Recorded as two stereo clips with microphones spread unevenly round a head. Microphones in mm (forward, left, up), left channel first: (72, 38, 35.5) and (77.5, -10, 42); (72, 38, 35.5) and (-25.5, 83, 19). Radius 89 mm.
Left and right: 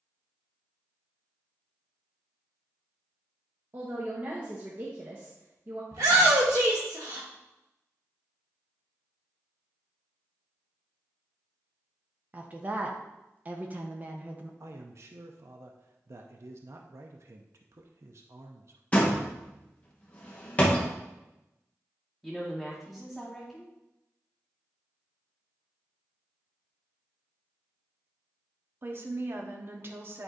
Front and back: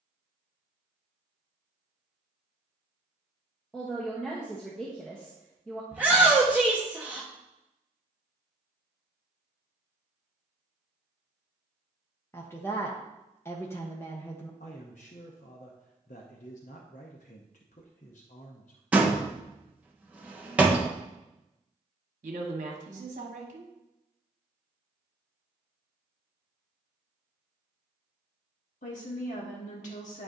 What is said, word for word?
Although your nose is ridiculous, you are Oh, jeez! After that, every time the man heard the I am sure, father, that it is not right of him to put his arms You know the Matthewses, I reckon? Place in the oven until set.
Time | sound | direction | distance
3.7 | a man speaking | 100° right | 0.8 m
5.9 | a shout | 120° right | 0.9 m
12.3 | a woman speaking | 70° right | 0.7 m
14.6 | a man speaking | 55° right | 0.6 m
18.9 | a door slam | 75° left | 0.8 m
22.2 | a woman speaking | 175° right | 1.1 m
28.8 | a woman speaking | 45° right | 1.2 m